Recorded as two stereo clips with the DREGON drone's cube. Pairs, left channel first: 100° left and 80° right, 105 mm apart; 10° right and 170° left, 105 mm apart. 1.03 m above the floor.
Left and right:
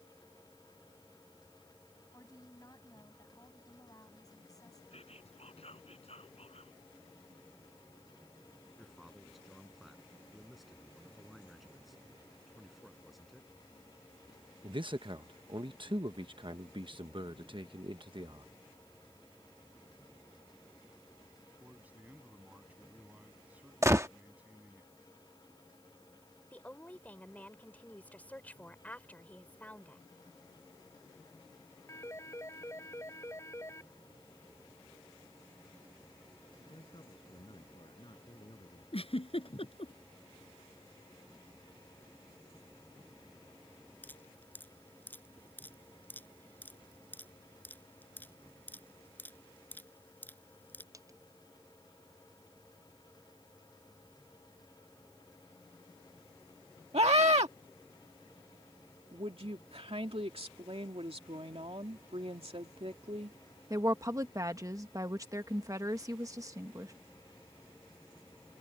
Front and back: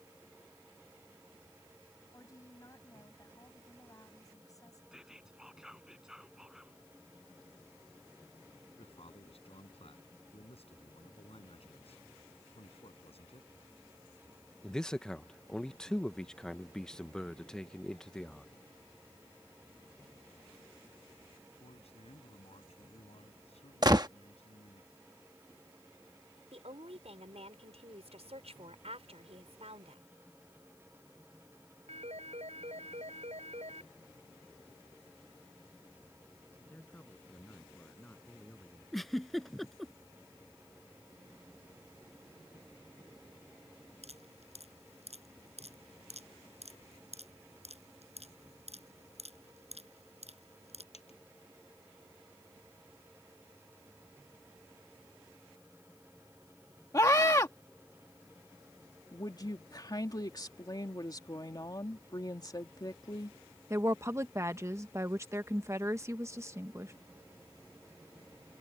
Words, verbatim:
Or do you not know that everything around is necessity? Vivid, Marco Vito Moro. Your father was John Platt. He enlisted in one of the line regiments. twenty-fourth, wasn't it? In this account, only two of each kind of beast and bird are taken into the ark. Towards the end of the march, we realized certainly maintaining it. The only thing a man continues to search for after he has found it. There's doubles for a night, but not any other one. Would you kindly explain what is going on? Brian said thickly. They wore public badges by which their confederacy was distinguished.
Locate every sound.
2.1 s a woman speaking: 45° left
4.9 s whispering: 85° left
8.8 s a man speaking: 10° left
14.6 s a man speaking: 95° right
21.6 s a man speaking: 5° right
23.8 s a gunshot: 140° right
26.5 s a woman speaking: 175° left
31.9 s a phone ringing: 165° left
36.6 s a man speaking: 65° left
38.9 s a giggle: 80° left
44.0 s dripping: 175° left
50.9 s a dropped coin: 20° right
56.9 s a scream: 70° right
59.1 s a woman speaking: 60° right
63.7 s a woman speaking: 130° right